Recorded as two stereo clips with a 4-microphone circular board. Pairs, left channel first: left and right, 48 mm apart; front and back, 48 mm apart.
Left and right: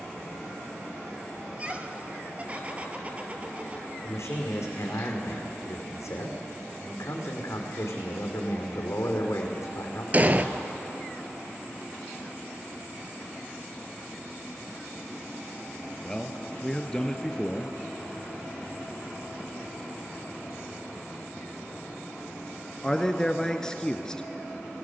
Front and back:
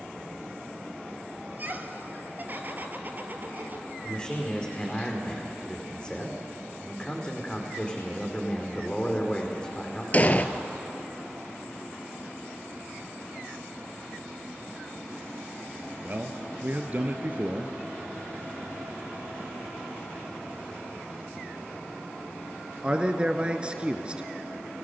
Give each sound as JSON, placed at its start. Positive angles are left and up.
{"t": 1.5, "sound": "laughter", "azimuth_deg": -145, "distance_m": 1.8}
{"t": 4.0, "sound": "a man speaking", "azimuth_deg": 75, "distance_m": 5.0}
{"t": 10.1, "sound": "an explosion", "azimuth_deg": -45, "distance_m": 1.0}
{"t": 16.0, "sound": "a man speaking", "azimuth_deg": 165, "distance_m": 1.4}
{"t": 22.8, "sound": "a man speaking", "azimuth_deg": 150, "distance_m": 1.3}